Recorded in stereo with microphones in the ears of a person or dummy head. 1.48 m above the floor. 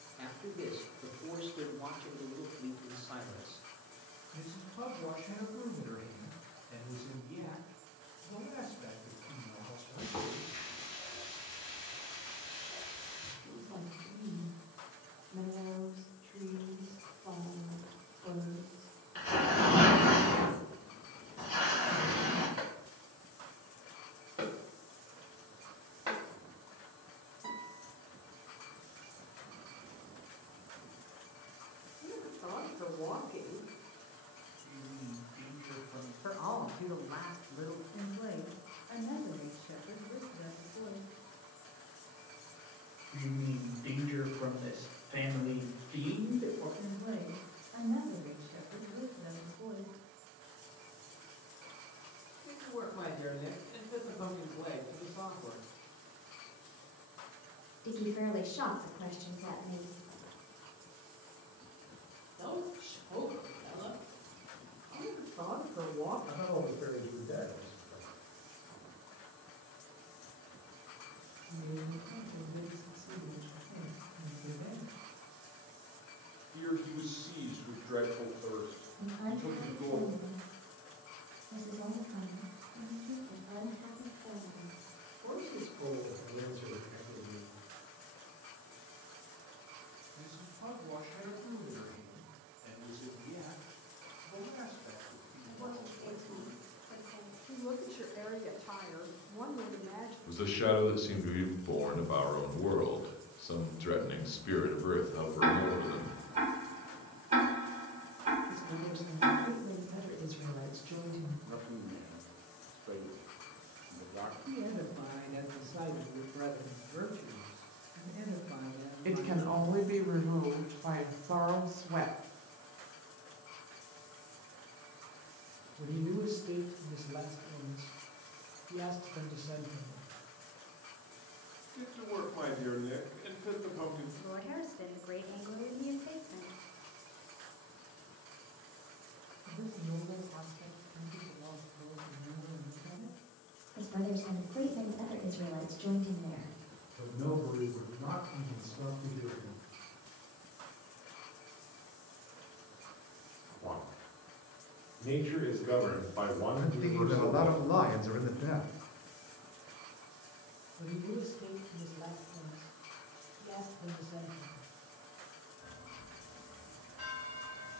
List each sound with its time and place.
0.2 s a man speaking: 5° right (ahead or behind), 0.6 m
4.3 s a man speaking: 45° left (ahead or behind), 1.3 m
10.0 s frying: 25° left (ahead or behind), 0.9 m
13.4 s a woman speaking: centre (ahead or behind), 1.3 m
19.1 s tearing paper: 35° left (ahead or behind), 1.7 m
22.6 s a clap: 25° right (ahead or behind), 1.3 m
27.4 s a guitar: 15° right (ahead or behind), 1.6 m
32.0 s a woman speaking: 20° left (ahead or behind), 0.8 m
34.6 s a man speaking: 15° left (ahead or behind), 1.3 m
36.2 s a man speaking: 85° left, 0.6 m
37.9 s a woman speaking: 60° left (ahead or behind), 0.6 m
43.1 s a man speaking: 15° right (ahead or behind), 1.3 m
46.8 s a woman speaking: 60° right (ahead or behind), 0.8 m
52.4 s a man speaking: 20° left (ahead or behind), 1.0 m
57.8 s a woman speaking: 60° left (ahead or behind), 0.7 m
62.4 s a woman speaking: 25° right (ahead or behind), 1.0 m
64.9 s a woman speaking: 20° right (ahead or behind), 0.7 m
66.3 s a man speaking: 55° left (ahead or behind), 0.8 m
71.5 s a woman speaking: 80° right, 1.0 m
76.5 s a man speaking: 20° right (ahead or behind), 0.9 m
79.0 s a woman speaking: 55° right (ahead or behind), 0.8 m
83.3 s a woman speaking: 10° right (ahead or behind), 0.7 m
85.2 s a man speaking: 60° right (ahead or behind), 0.9 m
90.2 s a man speaking: 80° right, 1.0 m
95.5 s a woman speaking: 20° left (ahead or behind), 0.7 m
97.5 s a woman speaking: centre (ahead or behind), 0.6 m
100.3 s a man speaking: 55° left (ahead or behind), 0.6 m
105.4 s ticking: 35° right (ahead or behind), 0.8 m
108.5 s a woman speaking: 65° right (ahead or behind), 1.2 m
111.5 s a man speaking: 65° right (ahead or behind), 0.6 m
114.5 s a man speaking: 40° right (ahead or behind), 0.5 m
119.0 s a woman speaking: 50° right (ahead or behind), 0.5 m
125.8 s a man speaking: 20° right (ahead or behind), 0.5 m
131.7 s a man speaking: centre (ahead or behind), 0.6 m
134.2 s a woman speaking: 70° left (ahead or behind), 0.5 m
139.5 s a woman speaking: 55° right (ahead or behind), 0.5 m
143.8 s a woman speaking: 5° left (ahead or behind), 1.4 m
147.0 s a man speaking: 10° right (ahead or behind), 1.5 m
153.6 s a man speaking: 10° left (ahead or behind), 1.0 m
156.6 s a man speaking: 70° left (ahead or behind), 0.6 m
160.8 s a man speaking: 15° right (ahead or behind), 1.5 m
165.6 s a bell: 10° right (ahead or behind), 1.7 m